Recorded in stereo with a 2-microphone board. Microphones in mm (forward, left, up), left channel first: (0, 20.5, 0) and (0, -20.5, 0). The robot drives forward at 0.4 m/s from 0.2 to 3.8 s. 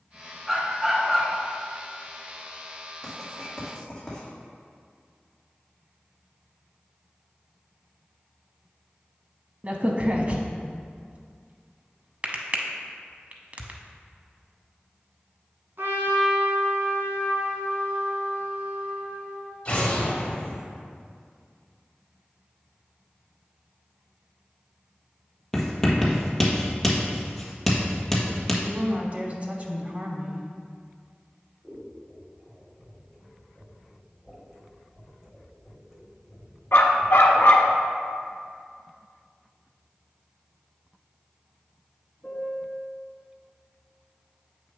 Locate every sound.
0.5 s a dog barking: 10° right (ahead or behind), 1.1 m; by 1.3 s 5° right (ahead or behind), 1.5 m
3.0 s writing: 15° left (ahead or behind), 2.5 m
9.6 s a crack: 35° right (ahead or behind), 0.7 m
15.8 s a trumpet: 65° right (ahead or behind), 2 m
19.6 s an explosion: 35° left (ahead or behind), 1.5 m
25.5 s writing: 10° left (ahead or behind), 1.3 m
28.6 s a woman speaking: 35° right (ahead or behind), 1.0 m
31.6 s scissors: 15° right (ahead or behind), 1.7 m
36.7 s a dog barking: 70° left (ahead or behind), 0.8 m
42.2 s a piano: 30° left (ahead or behind), 1.5 m